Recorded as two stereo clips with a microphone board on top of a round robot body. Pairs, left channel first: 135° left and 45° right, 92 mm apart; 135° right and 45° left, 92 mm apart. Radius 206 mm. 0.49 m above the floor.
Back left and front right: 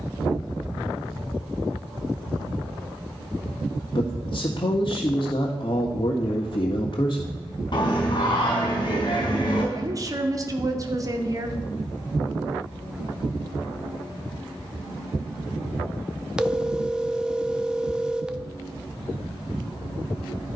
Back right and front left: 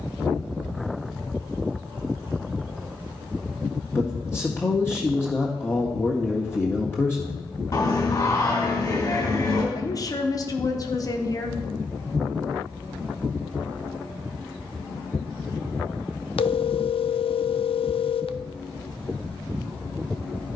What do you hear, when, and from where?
4.0 s a man speaking: 160° left, 1.6 m
7.7 s singing: 175° left, 3.5 m
9.8 s a woman speaking: 90° right, 2 m
16.4 s a phone ringing: 125° right, 0.9 m